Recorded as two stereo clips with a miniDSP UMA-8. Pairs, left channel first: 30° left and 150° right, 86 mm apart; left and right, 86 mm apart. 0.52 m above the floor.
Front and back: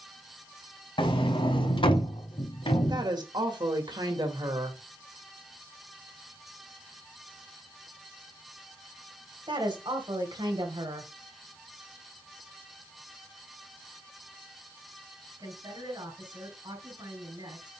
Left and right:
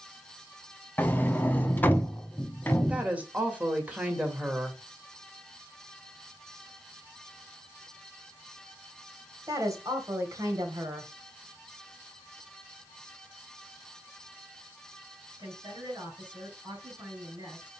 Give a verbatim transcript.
That is awfully kind of her. That is awfully kind of her. Confederate officer occupying the next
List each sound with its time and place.
1.0 s a sliding door: 20° left, 1.1 m
2.9 s a woman speaking: 160° right, 2 m
9.5 s a woman speaking: 135° right, 2.5 m
15.4 s a woman speaking: 120° right, 4.5 m